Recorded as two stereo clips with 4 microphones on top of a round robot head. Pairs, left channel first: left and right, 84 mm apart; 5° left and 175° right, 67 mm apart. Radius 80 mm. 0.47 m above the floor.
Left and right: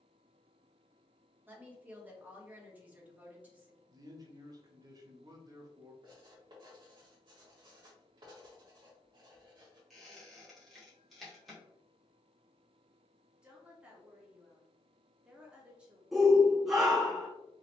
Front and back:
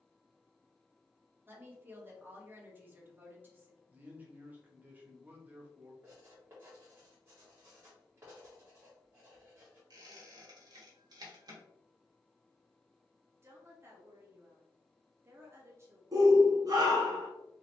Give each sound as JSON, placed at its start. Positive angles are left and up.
{"t": 1.5, "sound": "a woman speaking", "azimuth_deg": -145, "distance_m": 1.4}
{"t": 3.9, "sound": "a man speaking", "azimuth_deg": -120, "distance_m": 1.1}
{"t": 6.0, "sound": "writing", "azimuth_deg": -125, "distance_m": 2.5}
{"t": 9.9, "sound": "a squeak", "azimuth_deg": 180, "distance_m": 1.7}
{"t": 13.4, "sound": "a woman speaking", "azimuth_deg": -160, "distance_m": 1.0}
{"t": 16.1, "sound": "a shout", "azimuth_deg": 180, "distance_m": 1.4}